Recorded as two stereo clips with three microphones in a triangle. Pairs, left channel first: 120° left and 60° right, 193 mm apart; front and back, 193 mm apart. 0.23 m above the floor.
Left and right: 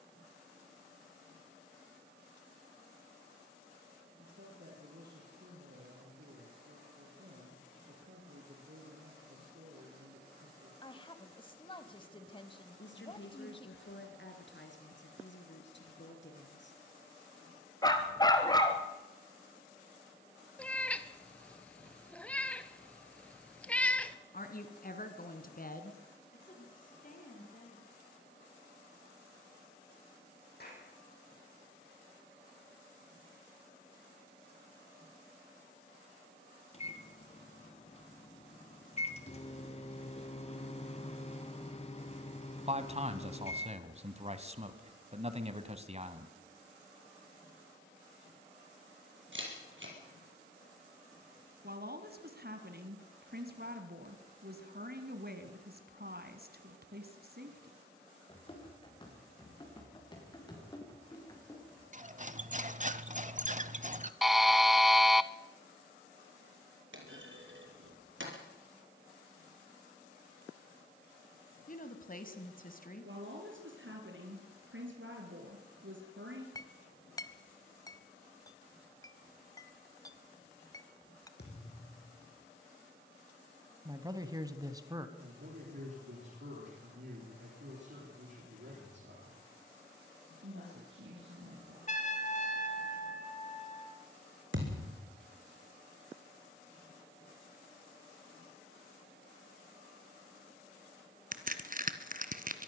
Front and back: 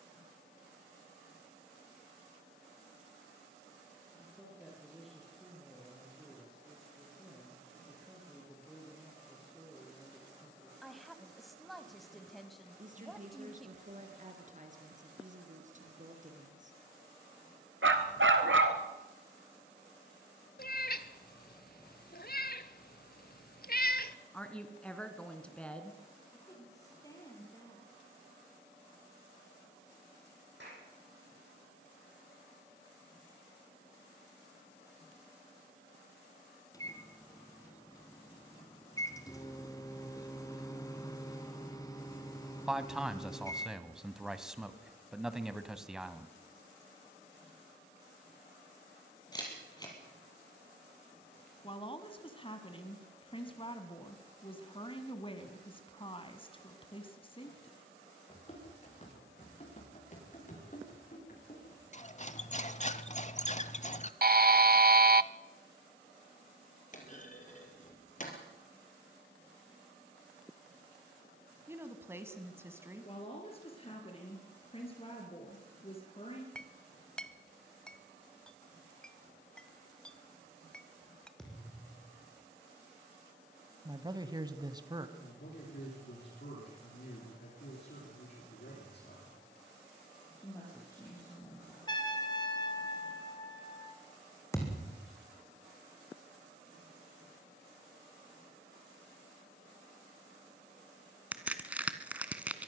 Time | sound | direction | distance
4.2 | a man speaking | 90° right | 5.5 m
10.8 | a woman speaking | 90° left | 1.3 m
12.8 | a woman speaking | 130° left | 3.5 m
17.8 | a dog barking | 170° right | 1.7 m
20.6 | a cat meowing | 35° left | 0.9 m
24.3 | a woman speaking | 85° left | 2 m
26.3 | a woman speaking | 70° left | 5.5 m
30.6 | a clap | 155° left | 8.5 m
36.7 | a microwave | 70° left | 1.5 m
42.7 | a man speaking | 95° right | 1.4 m
49.3 | a camera shutter | 70° right | 5.5 m
51.6 | a woman speaking | 55° right | 2.0 m
58.3 | running footsteps | 55° left | 6.5 m
61.9 | cutlery clinking | 35° right | 0.8 m
64.2 | a buzzer | 150° right | 0.6 m
66.9 | a clunk | 50° right | 4 m
71.7 | a woman speaking | 105° left | 1.9 m
73.0 | a woman speaking | 60° right | 4 m
76.5 | a clink | 80° left | 0.9 m
81.4 | a thud | 85° left | 4.5 m
83.8 | a man speaking | 120° right | 1.4 m
85.2 | a man speaking | 35° right | 9.5 m
90.4 | a woman speaking | 75° right | 6.5 m
91.9 | a trumpet | 65° left | 3 m
94.5 | a thud | 75° right | 3.5 m
101.3 | a crack | 100° right | 1.2 m